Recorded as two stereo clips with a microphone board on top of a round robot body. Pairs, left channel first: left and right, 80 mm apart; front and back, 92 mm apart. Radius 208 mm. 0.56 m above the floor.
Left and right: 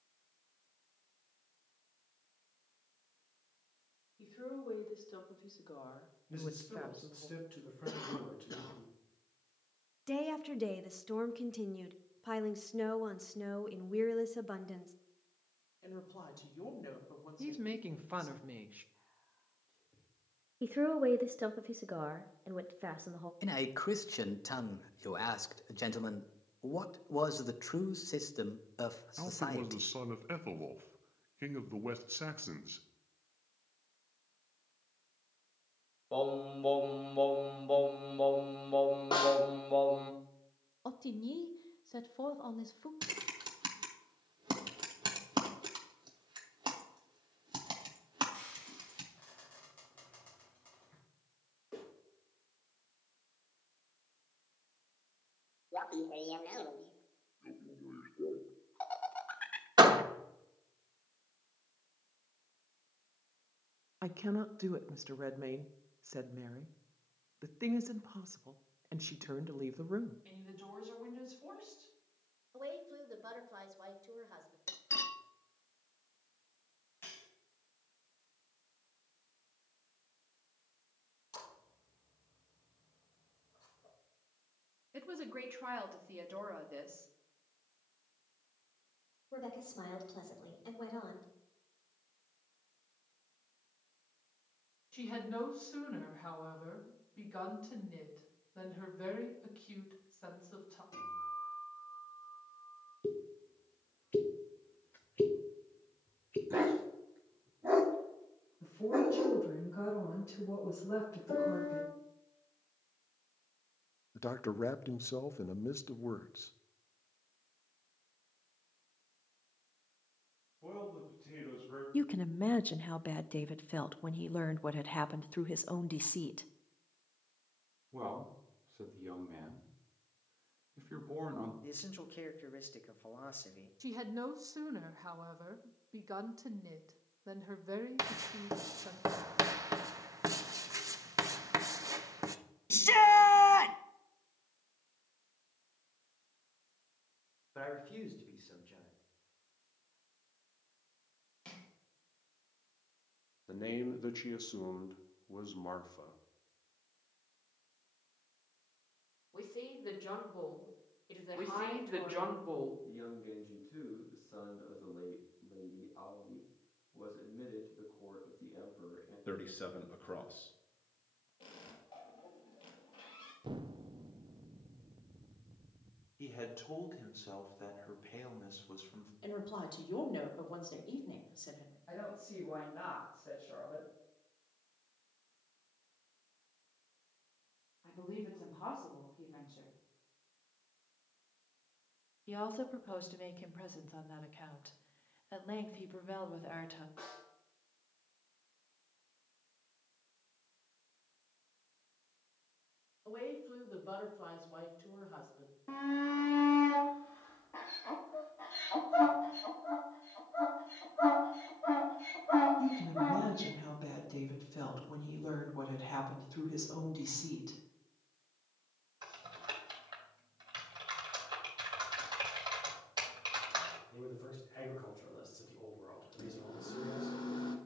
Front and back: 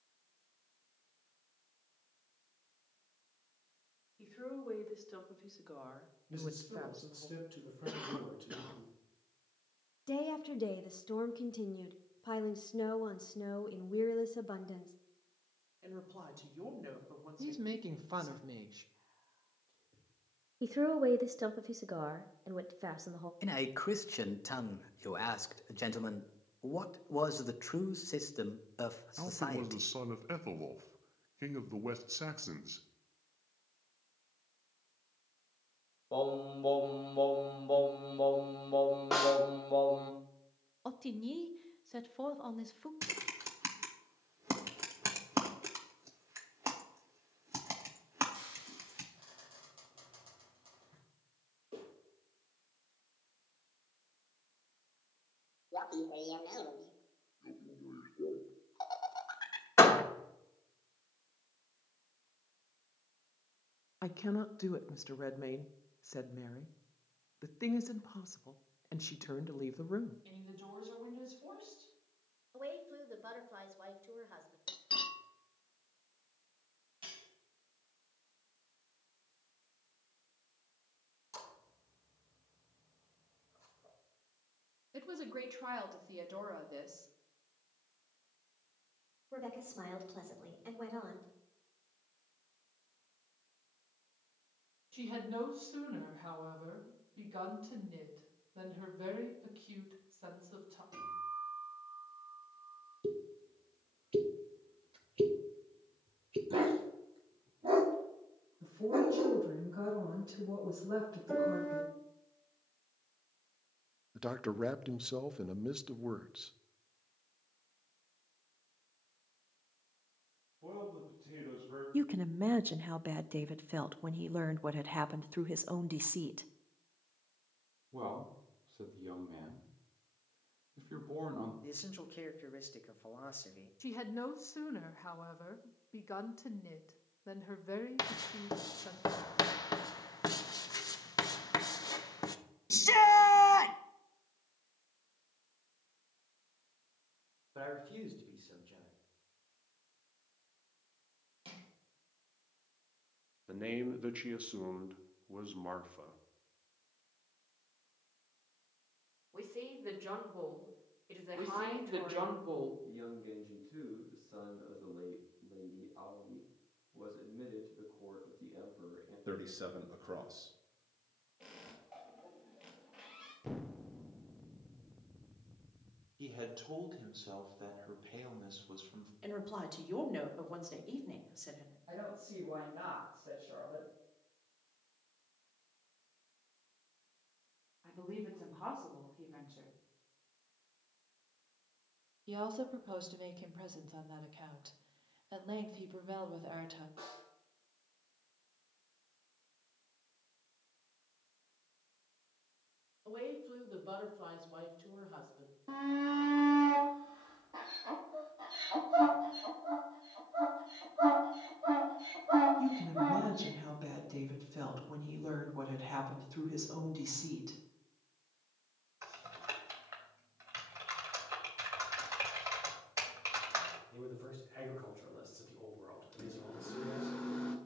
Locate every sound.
4.2 s a woman speaking: 85° left, 3.5 m; by 7.3 s 125° right, 1.1 m
6.3 s a man speaking: 165° left, 6.5 m
7.8 s a cough: 105° left, 2.0 m
10.1 s a woman speaking: straight ahead, 0.8 m
15.8 s a woman speaking: 125° left, 2.5 m
17.4 s a woman speaking: 155° right, 0.9 m
18.9 s whispering: 170° right, 2.5 m
20.6 s a woman speaking: 145° right, 0.7 m
23.4 s a man speaking: 50° left, 0.8 m
29.2 s a man speaking: 135° right, 0.9 m
36.1 s singing: 10° left, 1.6 m
39.1 s a snare drum: 90° left, 2.5 m
40.9 s a woman speaking: 85° left, 1.0 m
43.0 s typing on a keyboard: 120° right, 0.6 m
48.3 s frying: 160° left, 4.5 m
51.7 s footsteps: straight behind, 5.5 m
55.7 s laughter: 20° left, 1.2 m
59.8 s a door slam: 60° right, 1.1 m
64.0 s a woman speaking: 45° right, 0.8 m
70.2 s a woman speaking: 165° right, 5 m
72.5 s a woman speaking: 120° right, 1.8 m
74.7 s cutlery clinking: 35° left, 0.8 m
77.0 s cutlery clinking: 155° left, 3.5 m
81.3 s a splash: 125° left, 5 m
84.9 s a woman speaking: 145° right, 1.9 m
89.3 s a woman speaking: 110° left, 3.5 m
94.9 s a woman speaking: 165° left, 4 m
100.9 s a guitar: 135° left, 5 m
103.0 s a pop: 160° left, 1.0 m
106.5 s a dog barking: 155° right, 2 m
108.6 s a woman speaking: 150° left, 7 m
111.3 s a piano: 100° left, 5.5 m
114.2 s a man speaking: 100° left, 0.7 m
120.6 s a man speaking: 165° left, 5 m
121.9 s a woman speaking: 135° left, 0.7 m
127.9 s a man speaking: 145° right, 2 m
131.6 s a man speaking: 45° left, 1.4 m
133.8 s a woman speaking: 55° right, 0.9 m
138.0 s writing: 45° right, 0.7 m
142.7 s a shout: 40° left, 0.8 m
147.6 s a man speaking: 165° left, 3 m
151.4 s crushing: 170° left, 3 m
153.5 s a man speaking: 105° left, 1.2 m
159.3 s a woman speaking: 115° left, 3 m
161.3 s a woman speaking: 160° right, 2.0 m
162.8 s a man speaking: 140° left, 6 m
169.3 s a man speaking: 150° left, 1.5 m
171.4 s a squeak: 100° left, 2.0 m
173.4 s an explosion: 90° right, 0.6 m
176.2 s a man speaking: 150° left, 2 m
179.2 s a woman speaking: 95° left, 2.5 m
181.9 s a woman speaking: 160° left, 4.5 m
187.8 s a woman speaking: 105° left, 2.5 m
192.3 s a woman speaking: 155° left, 1.3 m
197.0 s a snare drum: 165° left, 6 m
203.1 s a woman speaking: 150° left, 4 m
205.7 s a shout: 145° left, 2 m
212.6 s a woman speaking: 125° left, 4 m
219.0 s typing on a keyboard: 120° right, 1.0 m
223.9 s a man speaking: 130° left, 5 m
226.1 s a microwave: 80° left, 2.0 m